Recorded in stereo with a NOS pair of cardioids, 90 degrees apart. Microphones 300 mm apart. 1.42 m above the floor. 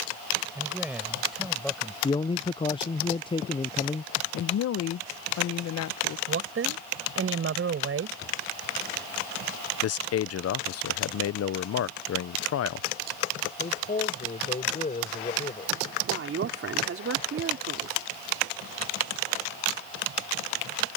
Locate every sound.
0.6 s a man speaking: 10° right; by 1.9 s 5° left
2.0 s a man speaking: 15° left
4.3 s a woman speaking: 55° left
6.3 s a woman speaking: 45° right
9.8 s a man speaking: 55° left
13.6 s a man speaking: 25° left
16.1 s a woman speaking: 45° right